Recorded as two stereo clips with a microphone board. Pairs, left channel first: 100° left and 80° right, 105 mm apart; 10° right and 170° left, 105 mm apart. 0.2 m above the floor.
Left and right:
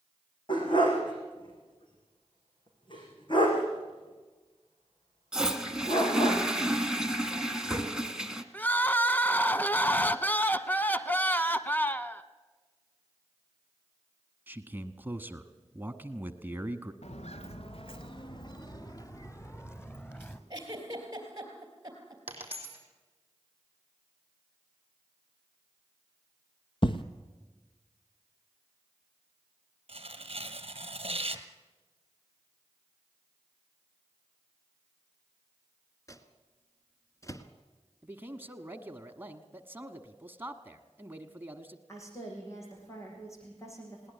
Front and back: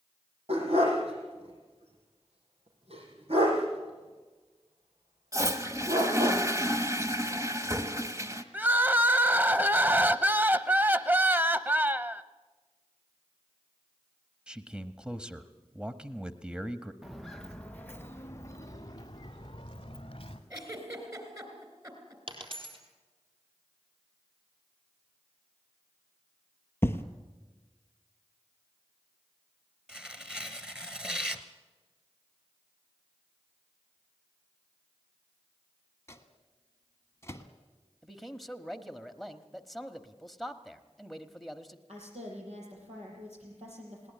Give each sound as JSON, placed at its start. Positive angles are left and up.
{"t": 0.5, "sound": "a dog barking", "azimuth_deg": 145, "distance_m": 5.0}
{"t": 5.3, "sound": "a toilet flushing", "azimuth_deg": -160, "distance_m": 1.4}
{"t": 8.5, "sound": "crying", "azimuth_deg": 130, "distance_m": 0.7}
{"t": 14.5, "sound": "a man speaking", "azimuth_deg": -120, "distance_m": 1.0}
{"t": 17.0, "sound": "footsteps", "azimuth_deg": 85, "distance_m": 1.6}
{"t": 20.5, "sound": "a giggle", "azimuth_deg": -135, "distance_m": 3.0}
{"t": 22.3, "sound": "a dropped coin", "azimuth_deg": -155, "distance_m": 4.0}
{"t": 26.8, "sound": "an explosion", "azimuth_deg": 55, "distance_m": 1.2}
{"t": 29.9, "sound": "tearing paper", "azimuth_deg": -105, "distance_m": 1.3}
{"t": 36.1, "sound": "a microwave", "azimuth_deg": 45, "distance_m": 1.3}
{"t": 38.0, "sound": "a man speaking", "azimuth_deg": -100, "distance_m": 1.1}
{"t": 41.9, "sound": "a woman speaking", "azimuth_deg": 165, "distance_m": 8.5}